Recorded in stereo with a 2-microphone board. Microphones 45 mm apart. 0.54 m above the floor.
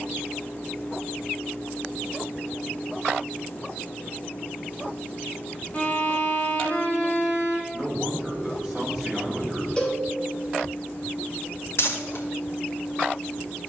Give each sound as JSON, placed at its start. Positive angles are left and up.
{"t": 5.7, "sound": "a violin", "side_deg": 30, "distance_m": 1.5}
{"t": 7.7, "sound": "a man speaking", "side_deg": -15, "distance_m": 3.5}
{"t": 9.8, "sound": "a cowbell", "side_deg": 20, "distance_m": 2.0}
{"t": 11.8, "sound": "crumpling", "side_deg": 65, "distance_m": 1.7}